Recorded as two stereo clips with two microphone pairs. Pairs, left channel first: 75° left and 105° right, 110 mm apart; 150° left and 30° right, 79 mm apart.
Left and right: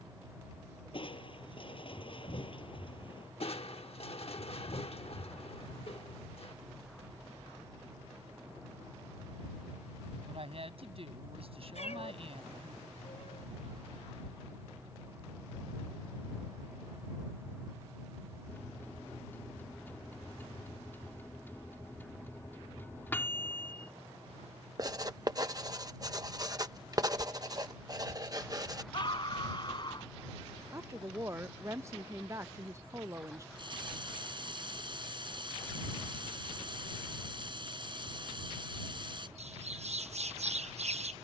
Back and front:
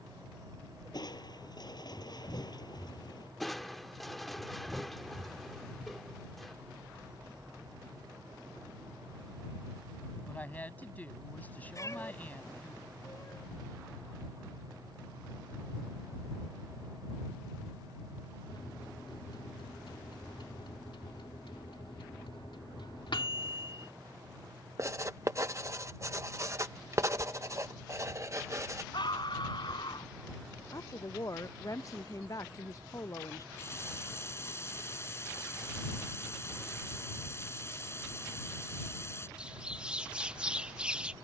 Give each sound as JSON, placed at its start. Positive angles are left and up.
{"t": 0.9, "sound": "crushing", "azimuth_deg": 115}
{"t": 3.4, "sound": "crushing", "azimuth_deg": 60}
{"t": 10.3, "sound": "a woman speaking", "azimuth_deg": -140}
{"t": 11.8, "sound": "a cat meowing", "azimuth_deg": 100}
{"t": 18.5, "sound": "a microwave", "azimuth_deg": 145}
{"t": 24.8, "sound": "writing", "azimuth_deg": -60}
{"t": 28.9, "sound": "a scream", "azimuth_deg": 125}
{"t": 30.7, "sound": "a woman speaking", "azimuth_deg": -170}
{"t": 33.5, "sound": "a running tap", "azimuth_deg": -150}
{"t": 39.4, "sound": "a bird", "azimuth_deg": -105}